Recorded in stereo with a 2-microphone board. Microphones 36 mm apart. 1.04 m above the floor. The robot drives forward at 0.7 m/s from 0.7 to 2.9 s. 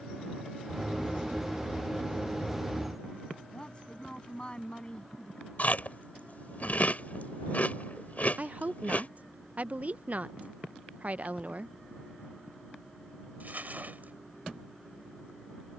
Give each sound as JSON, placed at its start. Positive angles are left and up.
{"t": 3.5, "sound": "a woman speaking", "side_deg": 30}
{"t": 5.6, "sound": "chewing", "side_deg": 55}
{"t": 8.4, "sound": "a woman speaking", "side_deg": -45}
{"t": 13.4, "sound": "crumpling", "side_deg": -60}